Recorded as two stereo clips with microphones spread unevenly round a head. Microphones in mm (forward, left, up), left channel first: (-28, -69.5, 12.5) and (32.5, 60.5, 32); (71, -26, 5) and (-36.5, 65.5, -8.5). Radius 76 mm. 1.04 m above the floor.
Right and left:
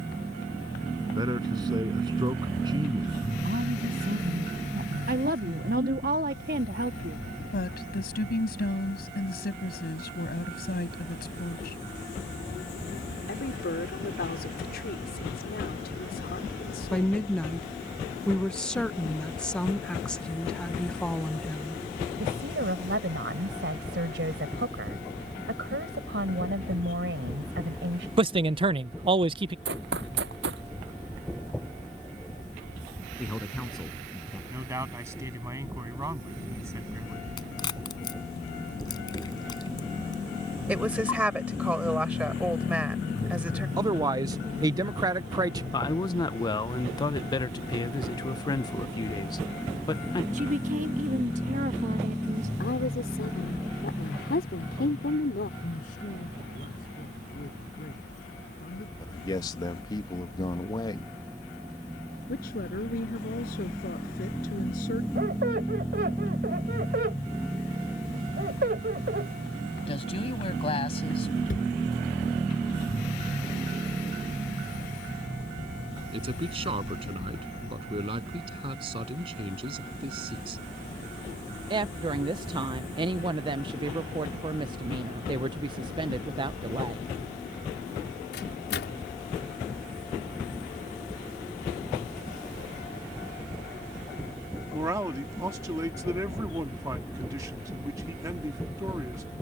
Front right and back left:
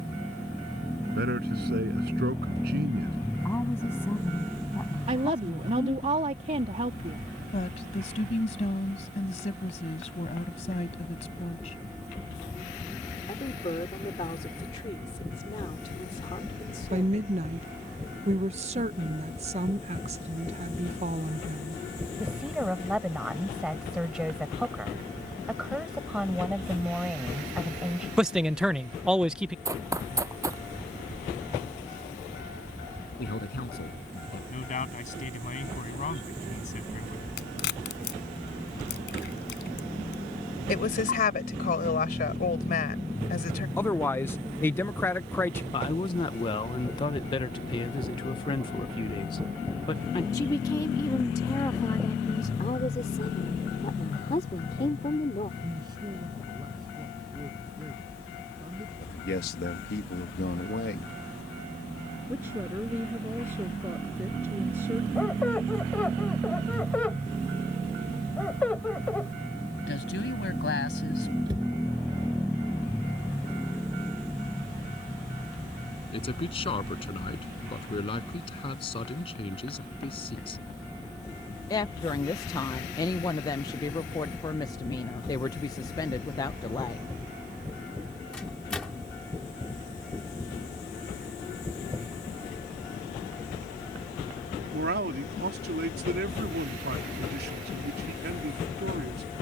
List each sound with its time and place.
1.1 s a man speaking: 130° left
3.5 s a woman speaking: 35° left
5.1 s a woman speaking: 95° left
7.5 s a woman speaking: 90° right
13.3 s a woman speaking: 100° right
16.9 s a woman speaking: 170° left
22.2 s a woman speaking: 55° left
28.2 s a man speaking: 75° left
29.6 s running footsteps: 70° left
33.2 s a man speaking: 30° right
34.5 s a man speaking: 5° right
37.4 s a crack: 50° right
40.7 s a woman speaking: 15° right
43.8 s a man speaking: 25° left
45.7 s a man speaking: 90° right
50.3 s a woman speaking: 25° left
52.6 s a woman speaking: 100° right
55.6 s a man speaking: 155° right
59.0 s a man speaking: 60° right
62.3 s a woman speaking: 145° right
65.2 s a squeak: 40° left
69.8 s a woman speaking: 60° right
71.5 s a cupboard door: 155° right
76.1 s a man speaking: 10° left
81.7 s a woman speaking: 15° left
88.3 s a microwave: 125° right
94.7 s a man speaking: 135° left